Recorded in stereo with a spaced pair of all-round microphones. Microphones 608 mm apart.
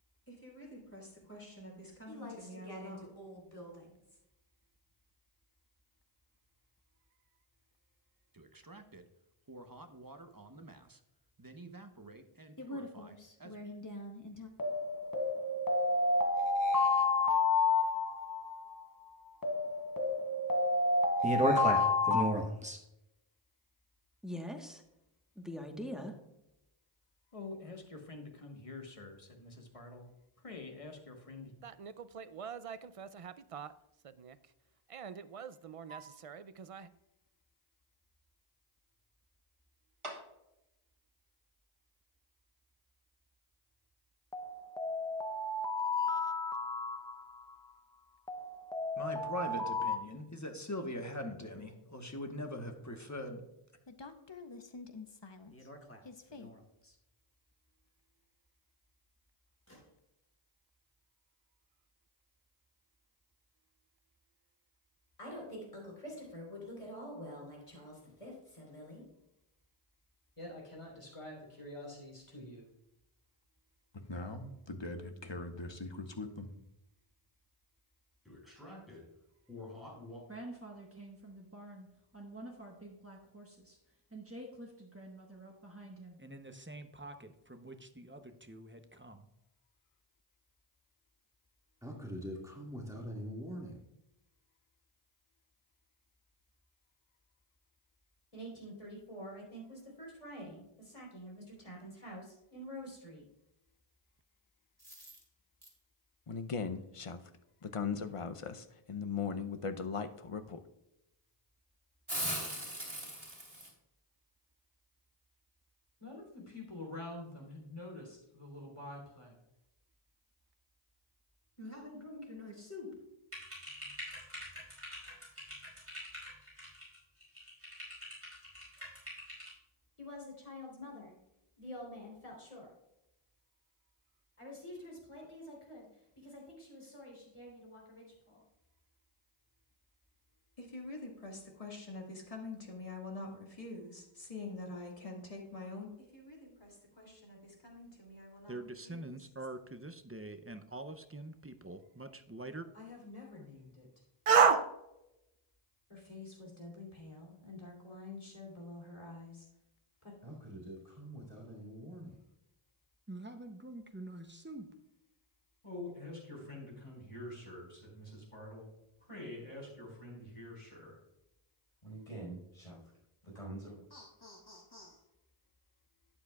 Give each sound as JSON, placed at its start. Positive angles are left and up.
{"t": 0.3, "sound": "a woman speaking", "side_deg": 20, "distance_m": 4.0}
{"t": 2.1, "sound": "a woman speaking", "side_deg": 40, "distance_m": 3.0}
{"t": 8.3, "sound": "a man speaking", "side_deg": -35, "distance_m": 0.8}
{"t": 12.6, "sound": "a woman speaking", "side_deg": 30, "distance_m": 0.9}
{"t": 14.6, "sound": "an alarm", "side_deg": 30, "distance_m": 1.5}
{"t": 21.2, "sound": "a man speaking", "side_deg": -10, "distance_m": 0.9}
{"t": 24.2, "sound": "a woman speaking", "side_deg": 0, "distance_m": 1.1}
{"t": 27.3, "sound": "a man speaking", "side_deg": 65, "distance_m": 1.4}
{"t": 31.6, "sound": "a man speaking", "side_deg": -65, "distance_m": 0.6}
{"t": 35.9, "sound": "a flute", "side_deg": -50, "distance_m": 0.9}
{"t": 40.0, "sound": "a clap", "side_deg": -55, "distance_m": 2.0}
{"t": 44.3, "sound": "an alarm", "side_deg": 5, "distance_m": 0.6}
{"t": 49.0, "sound": "a man speaking", "side_deg": 30, "distance_m": 1.1}
{"t": 53.9, "sound": "a woman speaking", "side_deg": 45, "distance_m": 0.8}
{"t": 55.5, "sound": "a man speaking", "side_deg": 20, "distance_m": 1.3}
{"t": 59.7, "sound": "a gunshot", "side_deg": 25, "distance_m": 5.0}
{"t": 65.2, "sound": "a woman speaking", "side_deg": 85, "distance_m": 4.0}
{"t": 70.4, "sound": "a man speaking", "side_deg": 55, "distance_m": 3.5}
{"t": 73.9, "sound": "a man speaking", "side_deg": 45, "distance_m": 1.0}
{"t": 78.2, "sound": "a man speaking", "side_deg": 0, "distance_m": 5.5}
{"t": 80.3, "sound": "a woman speaking", "side_deg": -20, "distance_m": 1.2}
{"t": 86.2, "sound": "a man speaking", "side_deg": -20, "distance_m": 0.7}
{"t": 91.8, "sound": "a man speaking", "side_deg": -5, "distance_m": 1.9}
{"t": 98.3, "sound": "a woman speaking", "side_deg": 70, "distance_m": 3.5}
{"t": 104.8, "sound": "a dropped coin", "side_deg": -35, "distance_m": 2.5}
{"t": 106.3, "sound": "a man speaking", "side_deg": 60, "distance_m": 0.7}
{"t": 112.1, "sound": "a hiss", "side_deg": -50, "distance_m": 3.0}
{"t": 116.0, "sound": "a woman speaking", "side_deg": 55, "distance_m": 3.0}
{"t": 121.6, "sound": "a man speaking", "side_deg": 25, "distance_m": 4.0}
{"t": 123.3, "sound": "typing on a keyboard", "side_deg": -20, "distance_m": 5.0}
{"t": 130.0, "sound": "a woman speaking", "side_deg": 75, "distance_m": 3.0}
{"t": 134.4, "sound": "a woman speaking", "side_deg": 55, "distance_m": 3.5}
{"t": 140.6, "sound": "a woman speaking", "side_deg": 75, "distance_m": 1.9}
{"t": 146.0, "sound": "a woman speaking", "side_deg": 45, "distance_m": 2.5}
{"t": 148.5, "sound": "a man speaking", "side_deg": -25, "distance_m": 0.5}
{"t": 152.7, "sound": "a woman speaking", "side_deg": 80, "distance_m": 3.5}
{"t": 154.3, "sound": "a shout", "side_deg": -65, "distance_m": 0.6}
{"t": 155.9, "sound": "a woman speaking", "side_deg": 75, "distance_m": 3.0}
{"t": 160.2, "sound": "a man speaking", "side_deg": -75, "distance_m": 2.0}
{"t": 163.1, "sound": "a man speaking", "side_deg": -20, "distance_m": 0.6}
{"t": 165.6, "sound": "a man speaking", "side_deg": 60, "distance_m": 4.5}
{"t": 171.8, "sound": "a man speaking", "side_deg": 85, "distance_m": 5.0}
{"t": 173.9, "sound": "laughter", "side_deg": 40, "distance_m": 1.5}